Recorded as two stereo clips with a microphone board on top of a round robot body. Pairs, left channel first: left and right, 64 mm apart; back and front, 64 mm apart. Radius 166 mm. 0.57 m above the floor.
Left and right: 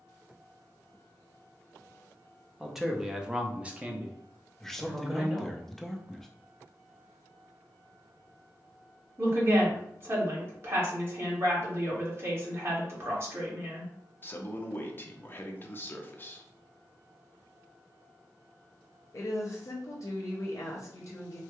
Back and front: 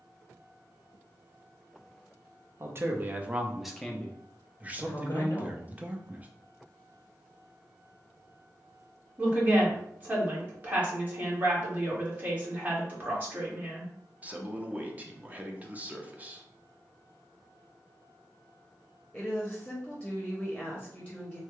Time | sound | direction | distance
2.6 | a man speaking | 5° right | 0.9 m
4.6 | a man speaking | 15° left | 0.7 m
9.2 | a woman speaking | 50° right | 1.8 m
14.2 | a man speaking | 55° left | 0.9 m
19.1 | a woman speaking | 105° left | 0.9 m